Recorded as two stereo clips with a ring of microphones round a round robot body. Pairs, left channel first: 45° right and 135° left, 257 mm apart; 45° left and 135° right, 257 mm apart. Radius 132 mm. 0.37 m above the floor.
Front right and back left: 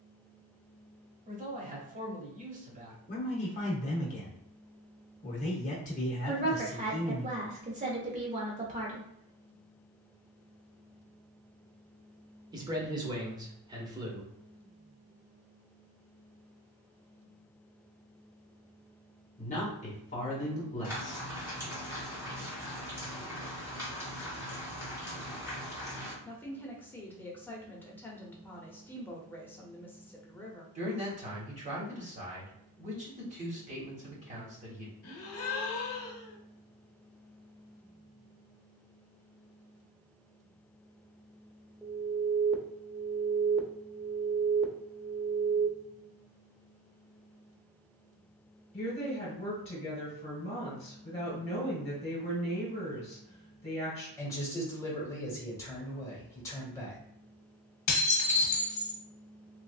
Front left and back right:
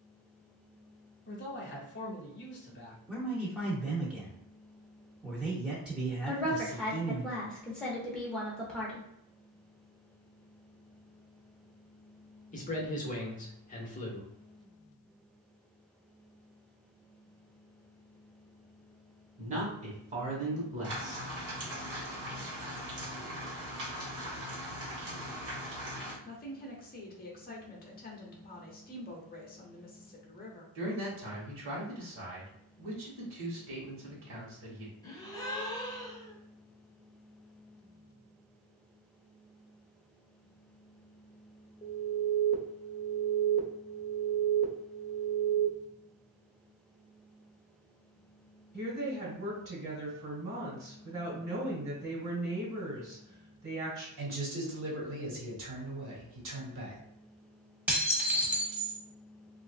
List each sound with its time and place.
1.3 s a man speaking: 80° left, 1.2 m
3.1 s a man speaking: 50° right, 0.9 m
6.3 s a woman speaking: 130° left, 0.9 m
12.5 s a man speaking: 75° left, 0.9 m
19.4 s a man speaking: 90° right, 1.8 m
20.8 s frying: 150° right, 2.0 m
26.2 s a woman speaking: 30° left, 1.0 m
30.8 s a man speaking: 165° right, 1.4 m
35.0 s a gasp: 30° right, 0.8 m
41.8 s an alarm: 45° left, 0.7 m
48.7 s a woman speaking: 100° right, 1.9 m
54.2 s a man speaking: 120° right, 1.6 m
57.9 s dishes clattering: 50° right, 0.9 m